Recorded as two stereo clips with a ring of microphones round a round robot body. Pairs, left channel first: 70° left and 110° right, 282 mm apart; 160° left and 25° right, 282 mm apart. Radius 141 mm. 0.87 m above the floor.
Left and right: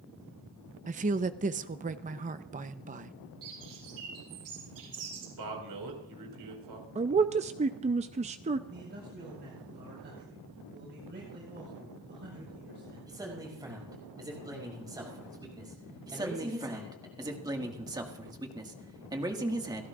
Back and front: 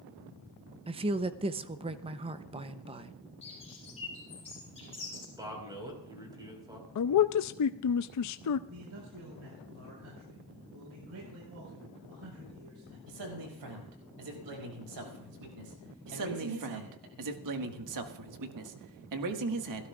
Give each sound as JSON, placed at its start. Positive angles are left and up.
{"t": 0.9, "sound": "a woman speaking", "azimuth_deg": -75, "distance_m": 0.6}
{"t": 3.4, "sound": "a bird", "azimuth_deg": -135, "distance_m": 6.0}
{"t": 5.4, "sound": "a man speaking", "azimuth_deg": -100, "distance_m": 4.0}
{"t": 7.0, "sound": "a man speaking", "azimuth_deg": 180, "distance_m": 0.5}
{"t": 8.7, "sound": "a man speaking", "azimuth_deg": -60, "distance_m": 4.5}
{"t": 13.1, "sound": "a man speaking", "azimuth_deg": -35, "distance_m": 6.0}
{"t": 16.1, "sound": "a man speaking", "azimuth_deg": -35, "distance_m": 1.6}